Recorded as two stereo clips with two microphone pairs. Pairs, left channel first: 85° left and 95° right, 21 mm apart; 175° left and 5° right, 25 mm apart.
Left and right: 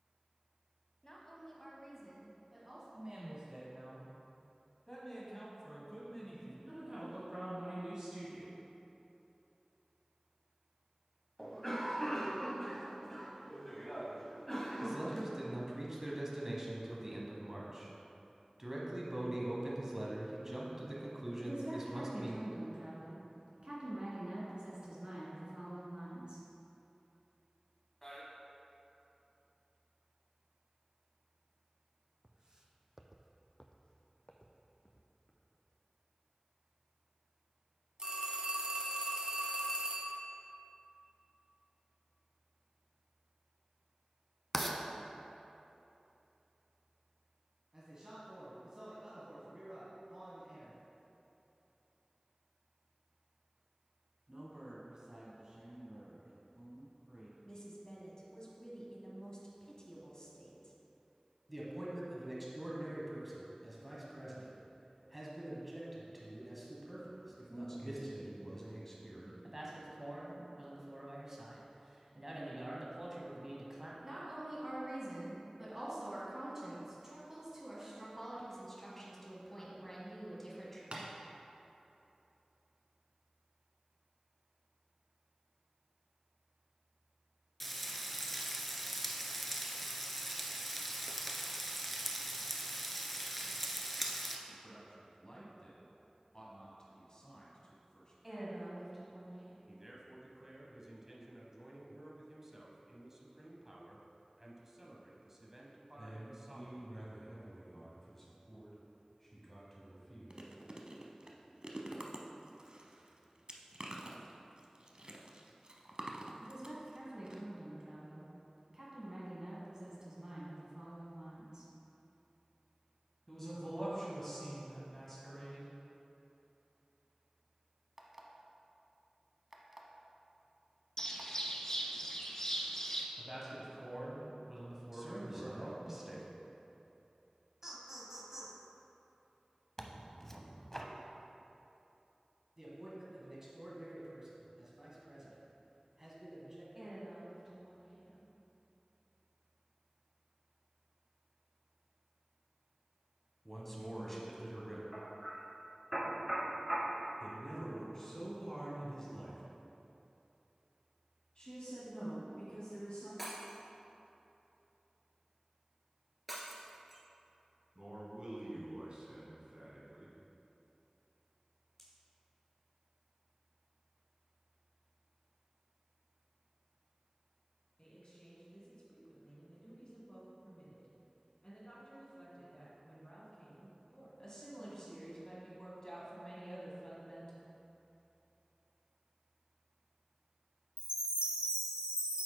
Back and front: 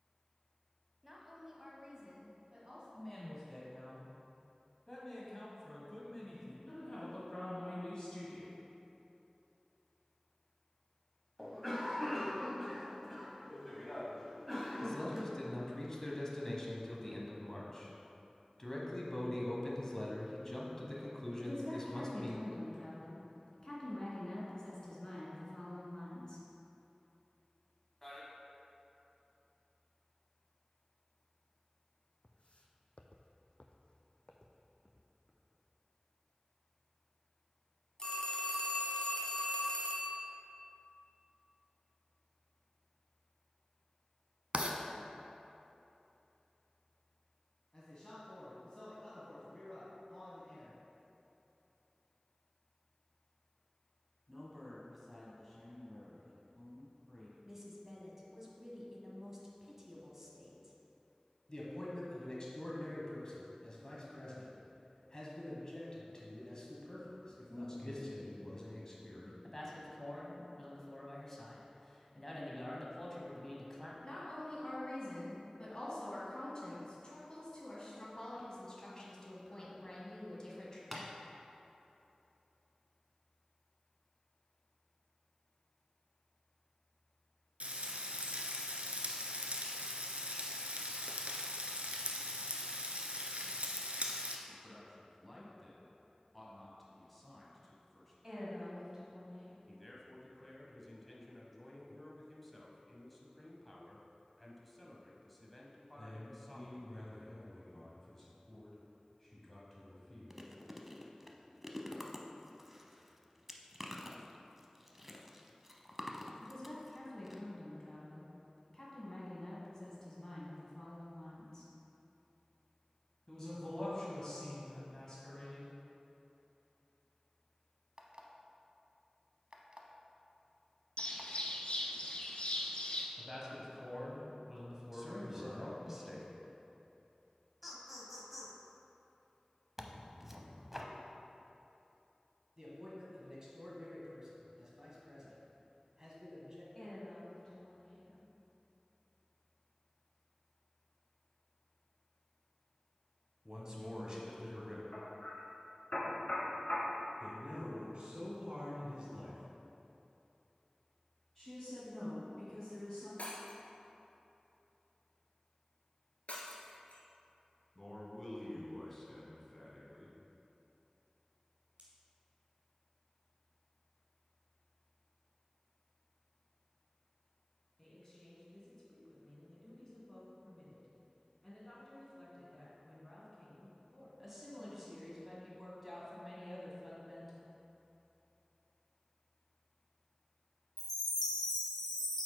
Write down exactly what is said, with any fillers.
Not only our reason, but also... The man was dead now. That may account for a good many things. I'm gonna look around my new studio. His letters did not reach their destination till the end of March. Directly Bodhi opened his letter, he jumped to the conclusion that this must mean... Captain Wagon now possessed his mind with the following lines. As they shot forward, he saw the other horse rear up, clawing the air. No bird beside the shining river could only breathe. Missus Bennet was really in a most pitiable state. The appointment of an extraordinary person as vice president has been objected to as superfluous, if not suggested was an experiment. A basket of corn was on the floor by her side, and out in the yard the poultry were beginning to clap. Not only our reason, but also our conscience truckles to our strong. Followed his instructions to a point where I knew a different truth. Annabelle left it one day. He therefore declared his intention of joining her with himself in the supreme power and to celebrate this event by a solemn rather heavily on for support. She got to her feet. It was not carefully written on the traveler. Captain Raggy now possessed his mind with the following lines. It was a voluptuous scene that masqueraded. A basket of corn was on the floor. Sir, no mistake. The appointment of an extraordinary person as vice president has been objected to. Annabelle looked at one hand. Once more she lifted her rib. He never worked so hard in his life. She has said no because there is something. Nor will you, I said emphatically. They exchanged visits frequently when the duties of both permitted, and the doctor reflected that when Ralph came, a similar series might be worked out for many other fundamental.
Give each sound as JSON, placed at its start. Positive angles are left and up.
{"t": 1.0, "sound": "a woman speaking", "azimuth_deg": 85, "distance_m": 1.1}
{"t": 2.9, "sound": "a woman speaking", "azimuth_deg": -100, "distance_m": 1.4}
{"t": 4.9, "sound": "a man speaking", "azimuth_deg": 130, "distance_m": 1.5}
{"t": 6.7, "sound": "a woman speaking", "azimuth_deg": -130, "distance_m": 2.0}
{"t": 11.4, "sound": "a cough", "azimuth_deg": 100, "distance_m": 1.0}
{"t": 14.8, "sound": "a man speaking", "azimuth_deg": -140, "distance_m": 1.1}
{"t": 21.4, "sound": "a woman speaking", "azimuth_deg": -125, "distance_m": 2.5}
{"t": 28.0, "sound": "a man speaking", "azimuth_deg": 130, "distance_m": 1.1}
{"t": 32.2, "sound": "footsteps", "azimuth_deg": -145, "distance_m": 0.9}
{"t": 38.0, "sound": "a phone ringing", "azimuth_deg": -135, "distance_m": 1.2}
{"t": 44.5, "sound": "writing", "azimuth_deg": 5, "distance_m": 0.6}
{"t": 47.7, "sound": "a man speaking", "azimuth_deg": -140, "distance_m": 1.5}
{"t": 54.3, "sound": "a man speaking", "azimuth_deg": -90, "distance_m": 1.3}
{"t": 57.5, "sound": "a woman speaking", "azimuth_deg": 65, "distance_m": 1.2}
{"t": 61.5, "sound": "a man speaking", "azimuth_deg": 180, "distance_m": 1.3}
{"t": 67.5, "sound": "a man speaking", "azimuth_deg": 140, "distance_m": 1.3}
{"t": 69.4, "sound": "a man speaking", "azimuth_deg": -130, "distance_m": 1.2}
{"t": 74.0, "sound": "a woman speaking", "azimuth_deg": -155, "distance_m": 1.9}
{"t": 78.2, "sound": "a woman speaking", "azimuth_deg": 155, "distance_m": 1.5}
{"t": 80.9, "sound": "tapping", "azimuth_deg": -95, "distance_m": 1.1}
{"t": 87.6, "sound": "frying", "azimuth_deg": 0, "distance_m": 0.7}
{"t": 94.5, "sound": "a man speaking", "azimuth_deg": 105, "distance_m": 1.4}
{"t": 98.2, "sound": "a woman speaking", "azimuth_deg": -20, "distance_m": 1.4}
{"t": 99.7, "sound": "a man speaking", "azimuth_deg": -110, "distance_m": 1.0}
{"t": 106.0, "sound": "a man speaking", "azimuth_deg": 140, "distance_m": 1.7}
{"t": 110.3, "sound": "chewing", "azimuth_deg": -85, "distance_m": 0.6}
{"t": 116.4, "sound": "a woman speaking", "azimuth_deg": -135, "distance_m": 1.7}
{"t": 123.3, "sound": "a man speaking", "azimuth_deg": 145, "distance_m": 1.3}
{"t": 128.0, "sound": "an alarm clock", "azimuth_deg": -25, "distance_m": 0.7}
{"t": 131.0, "sound": "a bird", "azimuth_deg": 145, "distance_m": 0.7}
{"t": 133.2, "sound": "a man speaking", "azimuth_deg": -45, "distance_m": 1.4}
{"t": 134.9, "sound": "a man speaking", "azimuth_deg": -55, "distance_m": 1.1}
{"t": 137.6, "sound": "laughter", "azimuth_deg": -90, "distance_m": 1.1}
{"t": 139.8, "sound": "tearing paper", "azimuth_deg": 70, "distance_m": 0.6}
{"t": 142.6, "sound": "a man speaking", "azimuth_deg": -45, "distance_m": 1.8}
{"t": 146.8, "sound": "a woman speaking", "azimuth_deg": -150, "distance_m": 1.4}
{"t": 153.4, "sound": "a man speaking", "azimuth_deg": 15, "distance_m": 1.1}
{"t": 154.9, "sound": "hammering", "azimuth_deg": 180, "distance_m": 1.7}
{"t": 157.2, "sound": "a man speaking", "azimuth_deg": 25, "distance_m": 2.0}
{"t": 161.3, "sound": "a woman speaking", "azimuth_deg": 105, "distance_m": 2.0}
{"t": 163.2, "sound": "breaking glass", "azimuth_deg": 175, "distance_m": 1.4}
{"t": 167.8, "sound": "a man speaking", "azimuth_deg": -110, "distance_m": 1.7}
{"t": 171.8, "sound": "a pop", "azimuth_deg": 10, "distance_m": 2.0}
{"t": 177.8, "sound": "a woman speaking", "azimuth_deg": 115, "distance_m": 2.5}
{"t": 184.2, "sound": "a woman speaking", "azimuth_deg": 75, "distance_m": 1.7}
{"t": 190.8, "sound": "a chime", "azimuth_deg": -115, "distance_m": 1.2}